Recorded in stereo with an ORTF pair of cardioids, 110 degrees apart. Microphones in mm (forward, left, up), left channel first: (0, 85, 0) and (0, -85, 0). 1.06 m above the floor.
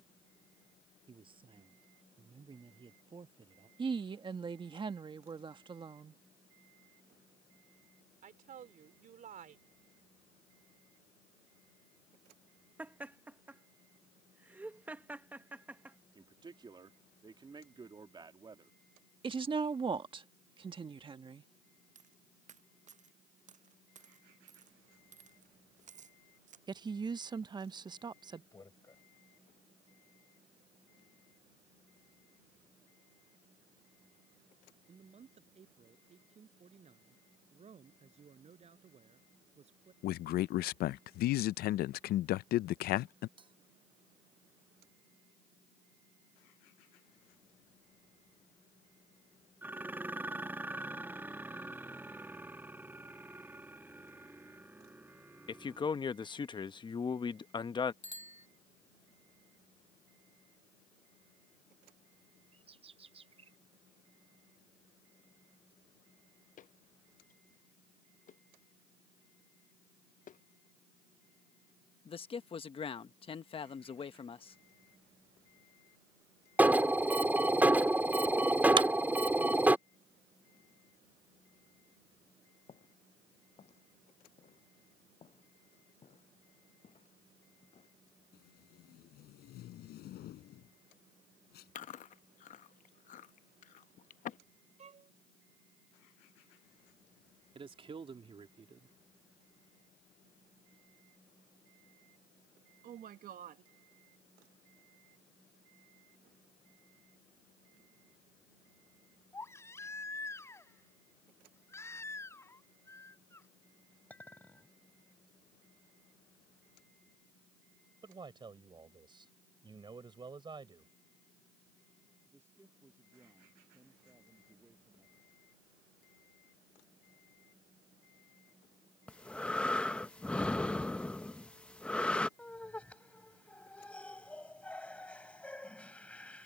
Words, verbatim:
He was silent, remembering that he had forfeited all. He and Lady Henry were left alone. I tell you, you lie. In particular, they can make good or bad weather. It is now what? Continued Henry. Yet he used sometimes to stop, said Puerca. In the month of April, eighteen forty-nine, Rome, as you are no doubt aware, was put... With great respect, these attendants conducted the cat... If you go near the suitors, you will be undone. The skiff was aground, ten fathoms away from us. It has killed him, he repeated. Oh my God. But why tell you all this? You know it as well as I do. The skiff was aground, ten fathoms away from us.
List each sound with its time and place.
1.1 s a man speaking: 30° right
3.8 s a woman speaking: 30° right
8.2 s a woman speaking: 50° right
12.8 s laughter: 10° right
16.1 s a man speaking: 30° right
19.2 s a woman speaking: 30° right
21.9 s a dropped coin: 45° right
26.7 s a woman speaking: 25° right
28.5 s a man speaking: 20° left
34.9 s a man speaking: 40° right
40.0 s a man speaking: 70° left
43.4 s a bell: 30° right
49.6 s dishes clattering: 10° right
55.5 s a man speaking: 25° left
58.0 s a bicycle bell: 45° left
62.5 s a bird: 35° right
66.6 s footsteps: 50° left
72.0 s a man speaking: 35° left
76.6 s an alarm: 10° right
78.8 s a clap: 30° right
82.7 s footsteps: 40° left
88.3 s tape being pulled: 70° left
91.8 s chewing: 50° left
94.8 s a violin: 40° right
97.5 s a man speaking: 30° right
102.8 s a woman speaking: 60° right
109.3 s a baby crying: 15° left
114.1 s a clink: 10° left
118.0 s a man speaking: 25° right
122.2 s a man speaking: 15° right
129.1 s breathing: 5° left
132.4 s laughter: 5° left